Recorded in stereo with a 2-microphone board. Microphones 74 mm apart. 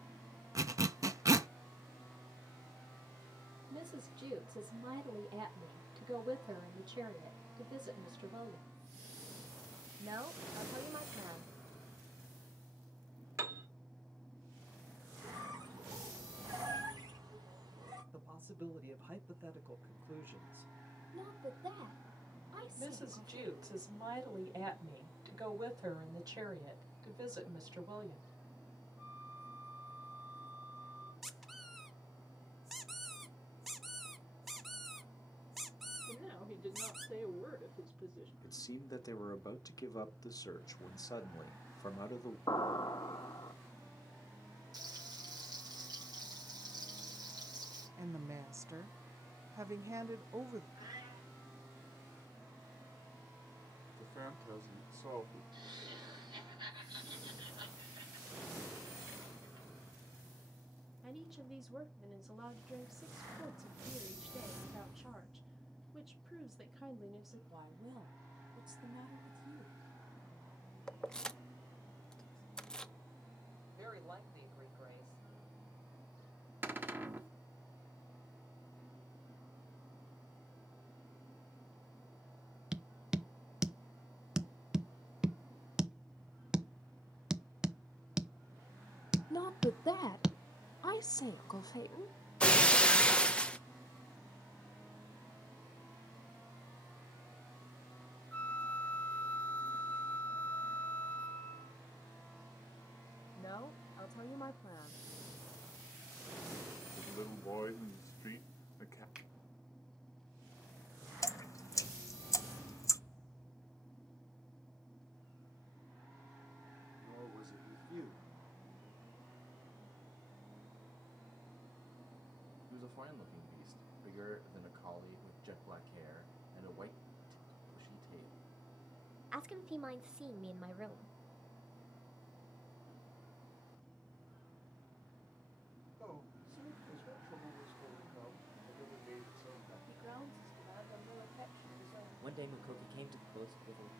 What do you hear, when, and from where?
0.6 s a zipper: 45° right (ahead or behind), 0.7 m
3.7 s a woman speaking: 85° right, 2.5 m
10.0 s a woman speaking: 65° right (ahead or behind), 1.1 m
13.4 s a piano: 45° right (ahead or behind), 1.8 m
15.2 s a squeak: 65° right (ahead or behind), 2.5 m
18.1 s a man speaking: 30° right (ahead or behind), 2 m
21.1 s a woman speaking: 70° right (ahead or behind), 2 m
22.8 s a woman speaking: 60° right (ahead or behind), 5 m
29.0 s a flute: 30° right (ahead or behind), 3 m
31.2 s a squeak: centre (ahead or behind), 1.0 m
36.1 s a woman speaking: 10° right (ahead or behind), 4 m
38.4 s a man speaking: 55° left (ahead or behind), 1.4 m
42.5 s an explosion: 65° left (ahead or behind), 1.3 m
44.7 s frying: 65° right (ahead or behind), 4.5 m
48.0 s a woman speaking: 45° right (ahead or behind), 0.7 m
50.7 s a cat meowing: 65° right (ahead or behind), 3 m
53.9 s a man speaking: 45° right (ahead or behind), 3 m
55.5 s laughter: 85° right, 3.5 m
61.0 s a woman speaking: 5° right (ahead or behind), 2.0 m
67.5 s a woman speaking: 85° right, 2.5 m
70.9 s keys jangling: 10° left (ahead or behind), 0.7 m
73.8 s a woman speaking: 60° right (ahead or behind), 5 m
76.6 s a cupboard door: 25° right (ahead or behind), 0.9 m
82.7 s tapping: 10° right (ahead or behind), 0.7 m
89.3 s a woman speaking: 60° left (ahead or behind), 0.7 m
92.4 s breaking glass: 15° left (ahead or behind), 0.6 m
98.3 s a flute: 15° left (ahead or behind), 0.8 m
103.3 s a woman speaking: 70° left (ahead or behind), 0.7 m
107.0 s a man speaking: 45° left (ahead or behind), 1.5 m
109.2 s a finger snap: 15° right (ahead or behind), 4 m
111.2 s dripping: 50° left (ahead or behind), 0.5 m
117.0 s a man speaking: 85° right, 3 m
122.7 s a man speaking: 85° right, 2.5 m
129.3 s a woman speaking: 10° right (ahead or behind), 1.0 m
136.0 s a man speaking: 15° right (ahead or behind), 3.5 m
139.9 s a woman speaking: 50° right (ahead or behind), 3 m
142.2 s a man speaking: 75° right (ahead or behind), 1.2 m